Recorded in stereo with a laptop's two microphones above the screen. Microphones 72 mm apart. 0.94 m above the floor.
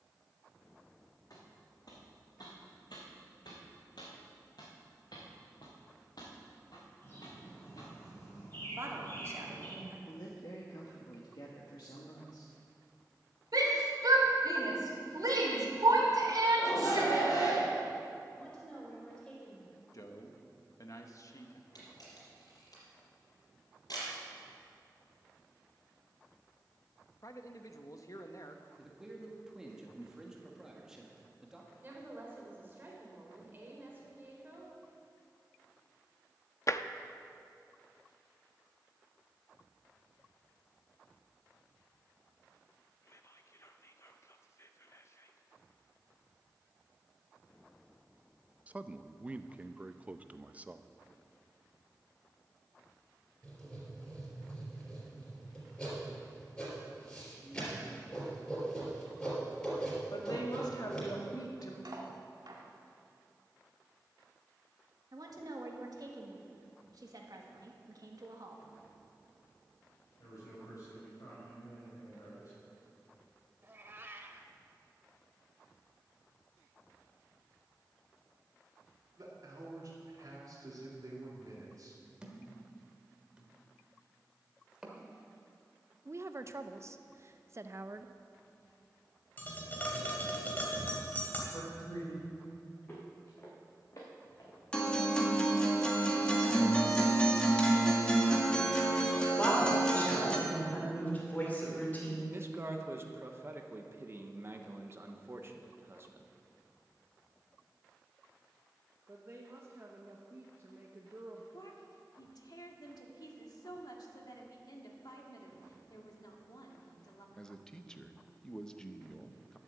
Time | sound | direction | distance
1.3 | footsteps | 60° left (ahead or behind) | 3.5 m
7.0 | a bird | 35° left (ahead or behind) | 3 m
8.8 | a woman speaking | 40° right (ahead or behind) | 1.8 m
10.1 | a man speaking | 70° left (ahead or behind) | 1.2 m
13.5 | a shout | 65° right (ahead or behind) | 3 m
16.6 | a shout | 60° left (ahead or behind) | 5.5 m
18.3 | a woman speaking | 15° left (ahead or behind) | 3.5 m
19.9 | a man speaking | 50° left (ahead or behind) | 1.2 m
21.8 | a camera shutter | 60° left (ahead or behind) | 5 m
27.2 | a man speaking | 50° left (ahead or behind) | 0.8 m
28.8 | a man speaking | 10° right (ahead or behind) | 1.7 m
31.8 | a woman speaking | 30° right (ahead or behind) | 4 m
36.7 | tapping | 45° left (ahead or behind) | 0.6 m
43.0 | whispering | 40° left (ahead or behind) | 0.8 m
48.7 | a man speaking | 20° right (ahead or behind) | 0.6 m
53.4 | writing | 15° left (ahead or behind) | 3.5 m
60.1 | a woman speaking | 65° left (ahead or behind) | 2.0 m
61.9 | cutlery clinking | 75° right (ahead or behind) | 1.4 m
65.1 | a woman speaking | 60° right (ahead or behind) | 1.7 m
70.2 | a man speaking | 50° left (ahead or behind) | 5.5 m
73.6 | a cat meowing | 35° right (ahead or behind) | 0.8 m
79.2 | a man speaking | 60° right (ahead or behind) | 2.5 m
82.2 | a thud | 10° right (ahead or behind) | 1.3 m
86.0 | a woman speaking | 40° right (ahead or behind) | 0.6 m
89.4 | tapping | 25° left (ahead or behind) | 2.5 m
91.5 | a man speaking | 75° left (ahead or behind) | 4 m
92.9 | footsteps | 30° left (ahead or behind) | 4.5 m
94.7 | a guitar | 15° left (ahead or behind) | 2 m
99.4 | a woman speaking | 25° left (ahead or behind) | 2.5 m
102.3 | a man speaking | 35° right (ahead or behind) | 0.9 m
109.1 | a woman speaking | 40° right (ahead or behind) | 1.1 m
111.5 | a woman speaking | 65° left (ahead or behind) | 1.9 m
117.4 | a man speaking | 10° left (ahead or behind) | 0.6 m